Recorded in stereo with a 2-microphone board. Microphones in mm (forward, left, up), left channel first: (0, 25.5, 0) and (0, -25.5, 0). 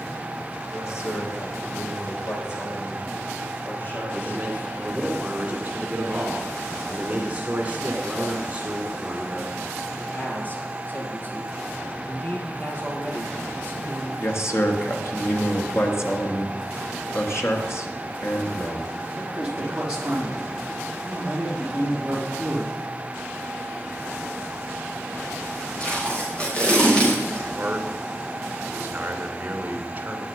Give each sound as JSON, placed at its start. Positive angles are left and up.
{"t": 0.7, "sound": "a man speaking", "side_deg": 70, "distance_m": 6.5}
{"t": 4.1, "sound": "a man speaking", "side_deg": -25, "distance_m": 2.0}
{"t": 10.0, "sound": "a man speaking", "side_deg": 35, "distance_m": 5.0}
{"t": 14.2, "sound": "a man speaking", "side_deg": 55, "distance_m": 2.5}
{"t": 19.2, "sound": "a man speaking", "side_deg": -20, "distance_m": 6.0}
{"t": 25.8, "sound": "tape being pulled", "side_deg": 20, "distance_m": 6.5}
{"t": 27.6, "sound": "a man speaking", "side_deg": -30, "distance_m": 2.0}